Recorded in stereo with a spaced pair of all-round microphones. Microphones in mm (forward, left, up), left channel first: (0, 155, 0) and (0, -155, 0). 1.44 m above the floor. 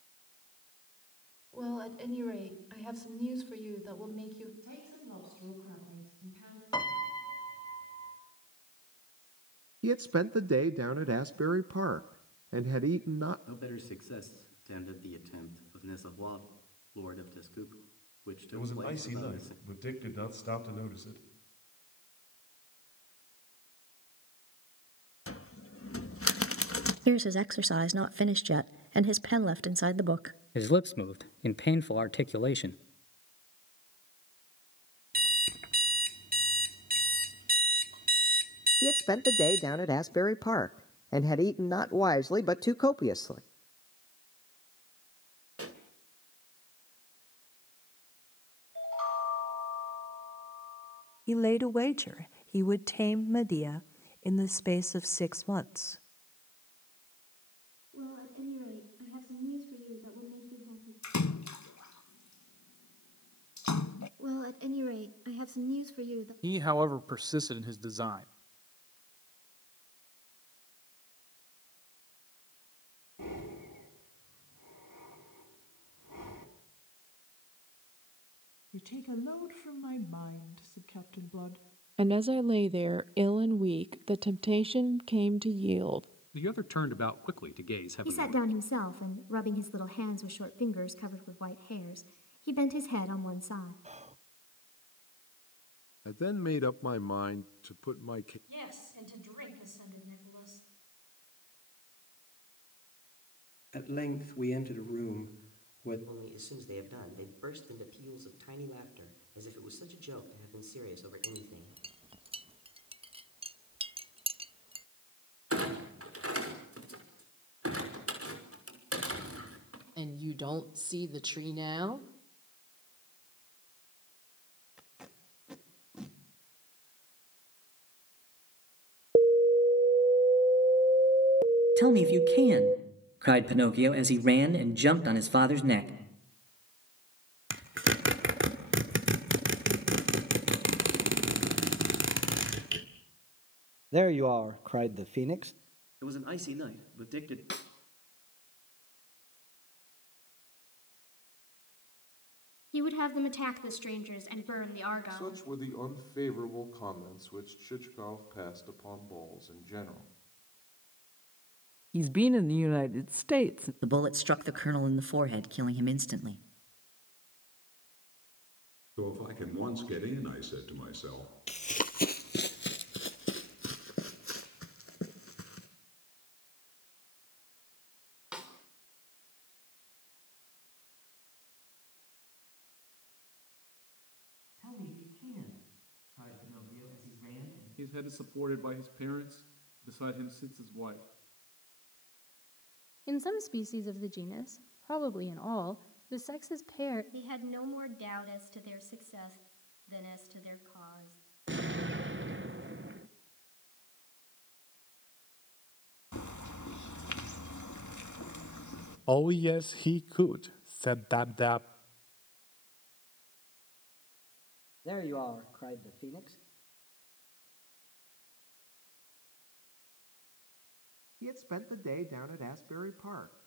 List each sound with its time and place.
1.5 s a woman speaking: centre (ahead or behind), 7.5 m
4.6 s a woman speaking: 60° right (ahead or behind), 9.5 m
6.7 s a piano: 15° left (ahead or behind), 2.5 m
9.8 s a man speaking: 50° right (ahead or behind), 0.8 m
13.5 s a man speaking: 55° left (ahead or behind), 4.5 m
18.5 s a man speaking: 35° left (ahead or behind), 6 m
25.3 s a cupboard door: 45° left (ahead or behind), 1.4 m
27.1 s a woman speaking: 40° right (ahead or behind), 0.7 m
30.6 s a man speaking: 35° left (ahead or behind), 0.7 m
35.1 s an alarm clock: 30° right (ahead or behind), 1.5 m
38.8 s a man speaking: 10° left (ahead or behind), 0.5 m
45.6 s a pop: 45° right (ahead or behind), 2.5 m
48.8 s a chime: 85° right, 8.5 m
51.3 s a woman speaking: 10° left (ahead or behind), 0.7 m
57.9 s a woman speaking: 50° right (ahead or behind), 4 m
61.0 s a splash: 60° left (ahead or behind), 0.6 m
64.2 s a woman speaking: 45° right (ahead or behind), 2.5 m
66.4 s a man speaking: 15° right (ahead or behind), 0.7 m
73.2 s breathing: 85° left, 3.5 m
78.7 s a woman speaking: 75° left (ahead or behind), 1.8 m
82.0 s a woman speaking: 20° right (ahead or behind), 0.5 m
86.3 s a man speaking: 60° left (ahead or behind), 1.3 m
88.0 s a woman speaking: 55° left (ahead or behind), 2 m
93.8 s whispering: 20° right (ahead or behind), 0.8 m
96.0 s a man speaking: 55° left (ahead or behind), 0.6 m
98.5 s a woman speaking: 80° right, 8 m
103.7 s a man speaking: 30° left (ahead or behind), 4 m
106.1 s a man speaking: 60° right (ahead or behind), 5 m
111.2 s a clink: 20° right (ahead or behind), 0.7 m
115.5 s a clunk: 45° right (ahead or behind), 6 m
120.0 s a woman speaking: 15° right (ahead or behind), 1.8 m
124.8 s tape being pulled: centre (ahead or behind), 2.5 m
129.2 s an alarm: 25° right (ahead or behind), 1.0 m
131.8 s a man speaking: 35° right (ahead or behind), 2 m
137.5 s a zipper: 40° right (ahead or behind), 2 m
143.9 s a man speaking: 20° right (ahead or behind), 0.8 m
146.0 s a man speaking: 45° right (ahead or behind), 2.5 m
147.5 s a snare drum: 35° left (ahead or behind), 2 m
152.7 s a woman speaking: 60° left (ahead or behind), 3.5 m
155.1 s a man speaking: 10° left (ahead or behind), 4 m
161.9 s a woman speaking: 5° right (ahead or behind), 0.6 m
163.8 s a man speaking: 40° right (ahead or behind), 1.1 m
169.0 s a man speaking: 50° right (ahead or behind), 4.5 m
171.5 s running footsteps: 20° left (ahead or behind), 1.5 m; by 175.7 s 45° left (ahead or behind), 3.5 m
178.3 s a snare drum: 5° right (ahead or behind), 5 m
184.6 s a man speaking: 90° right, 9.5 m
187.8 s a man speaking: 65° right (ahead or behind), 1.9 m
193.1 s a woman speaking: 10° left (ahead or behind), 1.2 m
197.1 s a woman speaking: 85° right, 2.5 m
201.5 s an explosion: 40° right (ahead or behind), 1.2 m
206.1 s a bird: 65° left (ahead or behind), 2 m
209.1 s a man speaking: 15° left (ahead or behind), 0.6 m
214.8 s a man speaking: 15° left (ahead or behind), 2.5 m
221.2 s a man speaking: 85° right, 1.2 m